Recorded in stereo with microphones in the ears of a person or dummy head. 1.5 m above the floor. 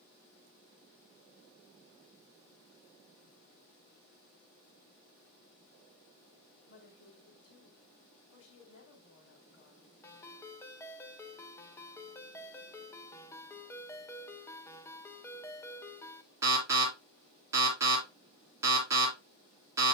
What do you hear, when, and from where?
6.7 s a woman speaking: 85° left, 3.5 m
10.0 s a ringtone: 25° left (ahead or behind), 0.8 m
16.4 s an alarm: 10° right (ahead or behind), 5 m